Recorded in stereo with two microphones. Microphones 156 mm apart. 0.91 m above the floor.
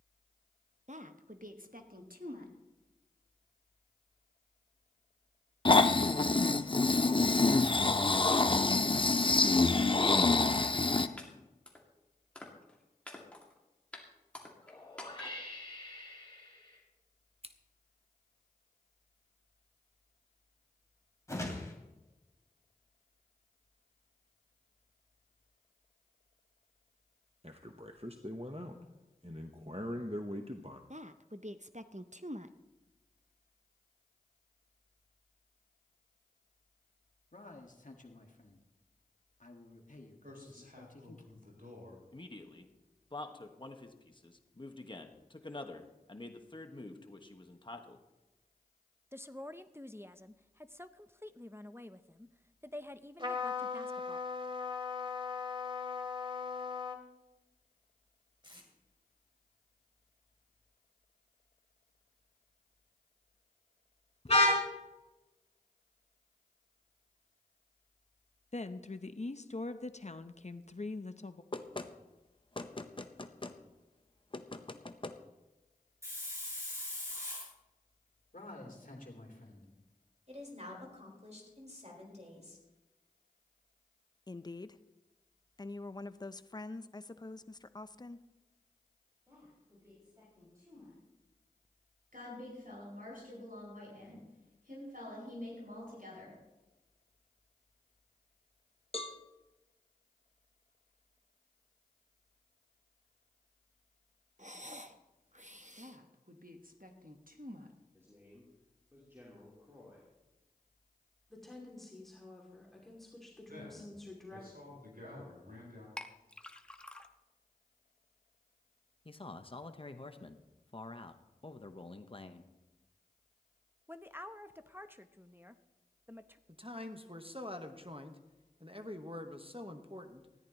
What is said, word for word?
That would be expecting too much. After breakfast, they went out, and inquiring their way to Bond. That would be expecting too much. Rise, Sancho, my friend. I will repay you. Ursus half opened the door. Immediately, Blount took one of his pieces, moved again, took another, and made the third move to which he was entitled. The sorority enthusiasm had so completely run away with them that they had even neglected basketball. Then through the east door of the town came three little boys. Rise, Sancho, my friend. It is now accomplished in seven days. Indeed. And you were one of those friends, I suppose, Mister Austin? That would be expecting too much. God big fella, Marster belong white man. Him fella, he make 'em all together. Be expecting too much. His name was General Croy. The tendencies, however, against which the Drumsons are direct. I saw the gallery ran down. He saw a solitary horseman far out over the rolling plain. When the hour of departure drew near, the mater- The times were so out of joint, and every word was so important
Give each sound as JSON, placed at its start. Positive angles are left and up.
{"t": 0.9, "sound": "a woman speaking", "side_deg": -50, "distance_m": 0.8}
{"t": 5.7, "sound": "snoring", "side_deg": 35, "distance_m": 0.6}
{"t": 11.2, "sound": "chopping", "side_deg": 10, "distance_m": 2.0}
{"t": 14.7, "sound": "a whoosh", "side_deg": 35, "distance_m": 6.0}
{"t": 17.4, "sound": "scissors", "side_deg": -40, "distance_m": 0.9}
{"t": 21.3, "sound": "a whoosh", "side_deg": 20, "distance_m": 2.5}
{"t": 27.4, "sound": "a man speaking", "side_deg": -40, "distance_m": 0.8}
{"t": 30.9, "sound": "a woman speaking", "side_deg": -50, "distance_m": 0.5}
{"t": 37.3, "sound": "a man speaking", "side_deg": 55, "distance_m": 1.5}
{"t": 40.2, "sound": "a man speaking", "side_deg": -75, "distance_m": 4.5}
{"t": 42.1, "sound": "a man speaking", "side_deg": 30, "distance_m": 1.3}
{"t": 49.1, "sound": "a woman speaking", "side_deg": -15, "distance_m": 0.6}
{"t": 53.2, "sound": "a trumpet", "side_deg": -30, "distance_m": 1.4}
{"t": 58.4, "sound": "tape being pulled", "side_deg": -35, "distance_m": 2.5}
{"t": 64.2, "sound": "a car horn", "side_deg": 40, "distance_m": 5.0}
{"t": 68.5, "sound": "a woman speaking", "side_deg": 50, "distance_m": 0.7}
{"t": 71.5, "sound": "knocking", "side_deg": 35, "distance_m": 0.8}
{"t": 76.0, "sound": "a hiss", "side_deg": -20, "distance_m": 6.5}
{"t": 78.3, "sound": "a man speaking", "side_deg": 65, "distance_m": 3.0}
{"t": 80.3, "sound": "a woman speaking", "side_deg": -45, "distance_m": 4.0}
{"t": 84.3, "sound": "a woman speaking", "side_deg": 25, "distance_m": 0.5}
{"t": 89.3, "sound": "a woman speaking", "side_deg": -20, "distance_m": 5.5}
{"t": 92.1, "sound": "a woman speaking", "side_deg": -65, "distance_m": 9.0}
{"t": 98.9, "sound": "a cowbell", "side_deg": 40, "distance_m": 1.0}
{"t": 104.4, "sound": "breathing", "side_deg": -55, "distance_m": 0.7}
{"t": 105.8, "sound": "a woman speaking", "side_deg": -70, "distance_m": 1.1}
{"t": 107.9, "sound": "a man speaking", "side_deg": -15, "distance_m": 3.0}
{"t": 111.3, "sound": "a woman speaking", "side_deg": 0, "distance_m": 2.5}
{"t": 113.5, "sound": "a man speaking", "side_deg": -80, "distance_m": 9.0}
{"t": 116.0, "sound": "a clink", "side_deg": 5, "distance_m": 0.8}
{"t": 119.0, "sound": "a man speaking", "side_deg": 35, "distance_m": 0.8}
{"t": 123.9, "sound": "a woman speaking", "side_deg": -15, "distance_m": 0.7}
{"t": 126.5, "sound": "a man speaking", "side_deg": -35, "distance_m": 1.0}